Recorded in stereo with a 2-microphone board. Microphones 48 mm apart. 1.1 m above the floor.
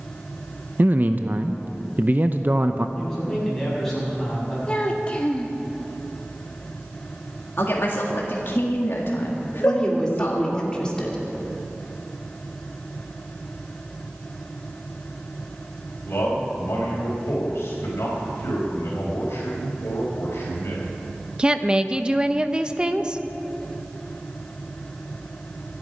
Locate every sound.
0.8 s a man speaking: 45° right (ahead or behind), 0.6 m
3.0 s a man speaking: 5° left (ahead or behind), 7 m
4.7 s a child speaking: 25° left (ahead or behind), 1.0 m
7.6 s a woman speaking: 60° left (ahead or behind), 1.9 m
9.6 s a woman speaking: 15° left (ahead or behind), 3 m
16.1 s a man speaking: 70° left (ahead or behind), 4 m
21.4 s a woman speaking: 20° right (ahead or behind), 0.7 m